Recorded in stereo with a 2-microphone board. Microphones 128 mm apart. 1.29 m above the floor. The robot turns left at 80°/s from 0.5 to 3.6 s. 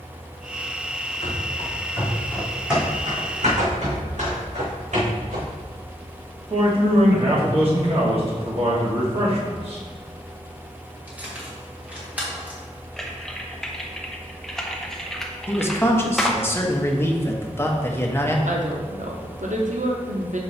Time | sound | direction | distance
1.2 | running footsteps | 50° left (ahead or behind) | 2.5 m
6.5 | a man speaking | 50° right (ahead or behind) | 2.0 m
11.1 | keys jangling | 10° right (ahead or behind) | 1.6 m
13.0 | typing on a keyboard | 5° left (ahead or behind) | 0.7 m
15.5 | a man speaking | 20° left (ahead or behind) | 0.9 m
18.5 | a woman speaking | 75° right (ahead or behind) | 0.9 m